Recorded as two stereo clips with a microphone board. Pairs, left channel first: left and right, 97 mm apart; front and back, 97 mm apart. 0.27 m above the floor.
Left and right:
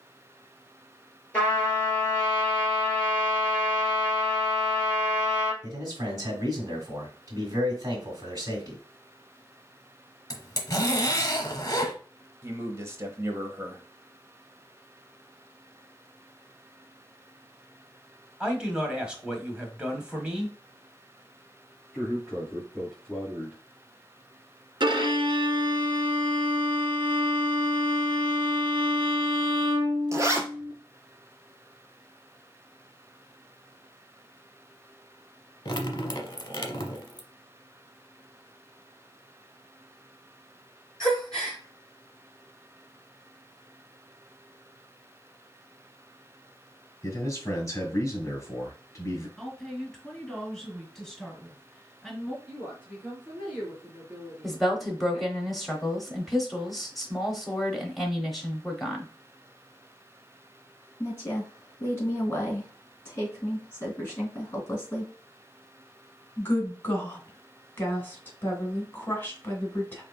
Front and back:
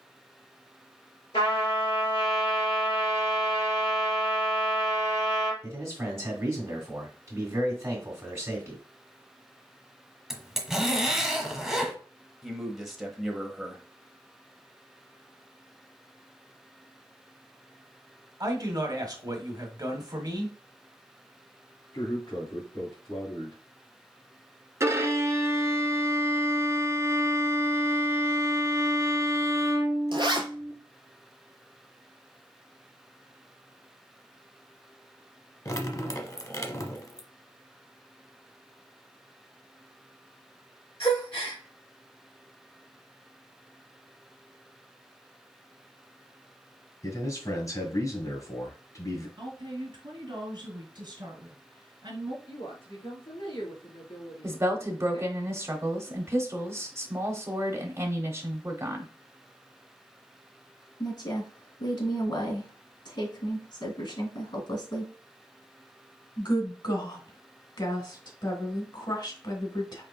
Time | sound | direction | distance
1.3 | a trumpet | 15° left | 2.5 m
5.6 | a man speaking | 125° right | 2 m
10.3 | a zipper | 95° left | 1.0 m
12.4 | a man speaking | 95° right | 1.0 m
18.4 | a man speaking | 165° right | 1.3 m
21.9 | a man speaking | 5° right | 2.5 m
24.8 | a violin | 120° right | 0.8 m
30.1 | a zipper | 145° right | 1.2 m
35.6 | dripping | 50° left | 0.9 m
41.0 | a gasp | 5° left | 2.5 m
47.0 | a man speaking | 40° left | 2.5 m
49.4 | a woman speaking | straight behind | 2 m
52.5 | a woman speaking | 10° left | 3 m
54.4 | a woman speaking | straight behind | 0.9 m
61.0 | a woman speaking | 25° left | 3 m
66.4 | a woman speaking | 25° left | 2.0 m